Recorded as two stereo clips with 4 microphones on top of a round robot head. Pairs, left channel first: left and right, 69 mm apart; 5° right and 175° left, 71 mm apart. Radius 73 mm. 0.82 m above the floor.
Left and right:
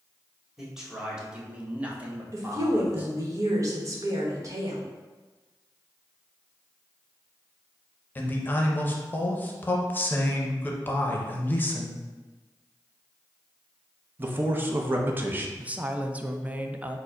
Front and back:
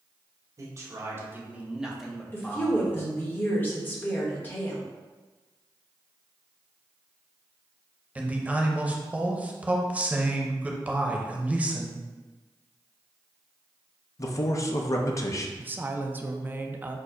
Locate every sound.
0.6 s a man speaking: 175° right, 1.3 m; by 3.1 s 35° right, 1.2 m
2.3 s a woman speaking: 60° right, 1.1 m
8.2 s a man speaking: 125° left, 0.9 m
14.2 s a man speaking: 35° right, 0.6 m
15.6 s a woman speaking: 145° right, 0.5 m